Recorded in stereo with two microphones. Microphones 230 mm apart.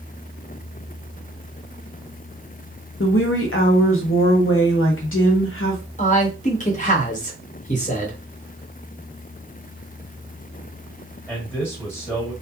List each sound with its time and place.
3.0 s a woman speaking: 65° left (ahead or behind), 0.6 m
6.0 s a man speaking: 30° left (ahead or behind), 0.9 m
11.3 s a man speaking: 5° right (ahead or behind), 1.7 m